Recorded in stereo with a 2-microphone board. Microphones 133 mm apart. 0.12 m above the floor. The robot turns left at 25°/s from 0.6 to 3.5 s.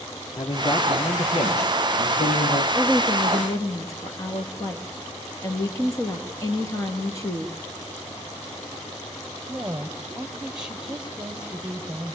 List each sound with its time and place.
0.4 s a man speaking: 145° left, 4.5 m; by 2.6 s 90° left, 4.5 m
2.7 s a woman speaking: 40° left (ahead or behind), 3 m; by 7.5 s 25° left (ahead or behind), 3 m
9.5 s a woman speaking: 5° right (ahead or behind), 3 m